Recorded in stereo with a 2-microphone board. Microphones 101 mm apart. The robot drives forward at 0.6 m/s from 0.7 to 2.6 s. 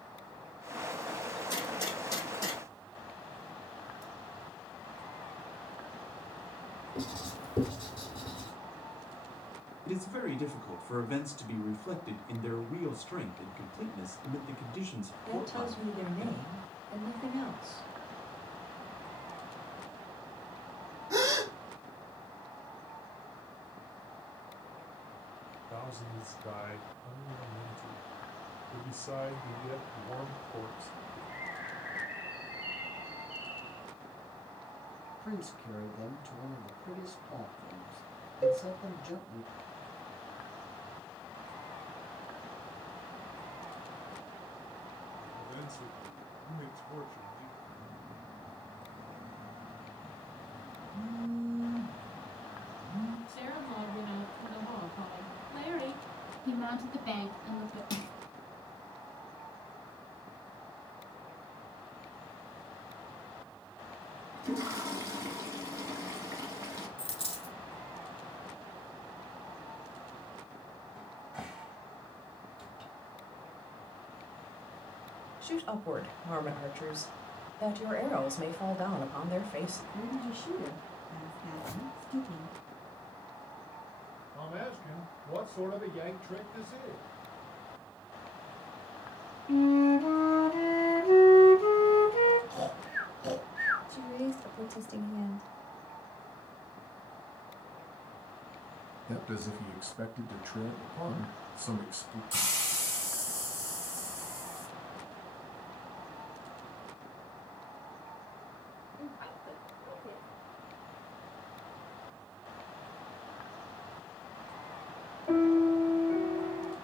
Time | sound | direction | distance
1.5 | a gunshot | 45° left (ahead or behind) | 1.5 m
7.0 | writing | 50° left (ahead or behind) | 3 m
9.8 | a man speaking | 25° left (ahead or behind) | 1.9 m
15.3 | a woman speaking | 30° left (ahead or behind) | 2 m
21.1 | a gasp | 35° right (ahead or behind) | 0.5 m
25.7 | a man speaking | 20° left (ahead or behind) | 1.0 m
31.3 | a bird | 10° right (ahead or behind) | 1.2 m
35.1 | a man speaking | 5° left (ahead or behind) | 1.3 m
38.4 | a cowbell | 10° right (ahead or behind) | 1.0 m
45.2 | a man speaking | 40° left (ahead or behind) | 1.7 m
47.7 | a phone buzzing | 25° right (ahead or behind) | 1.4 m
53.3 | a woman speaking | 60° left (ahead or behind) | 2.5 m
56.5 | a woman speaking | 30° left (ahead or behind) | 2.5 m
57.9 | crushing | 40° left (ahead or behind) | 1.3 m
64.3 | a toilet flushing | 25° right (ahead or behind) | 1.6 m
67.0 | a dropped coin | 75° left (ahead or behind) | 1.3 m
71.0 | a cupboard door | 5° right (ahead or behind) | 0.7 m
75.4 | a woman speaking | 15° left (ahead or behind) | 0.9 m
79.9 | a woman speaking | 15° left (ahead or behind) | 2 m
81.5 | a squeak | 25° left (ahead or behind) | 0.9 m
84.3 | a man speaking | 15° left (ahead or behind) | 1.3 m
89.5 | a flute | 80° left | 0.6 m
92.5 | snoring | 15° left (ahead or behind) | 1.4 m
93.9 | a woman speaking | 20° left (ahead or behind) | 1.1 m
99.1 | a man speaking | 20° right (ahead or behind) | 1.0 m
102.3 | a hiss | 25° left (ahead or behind) | 2.5 m
109.0 | a woman speaking | 30° left (ahead or behind) | 1.7 m
115.3 | a piano | 45° left (ahead or behind) | 2.5 m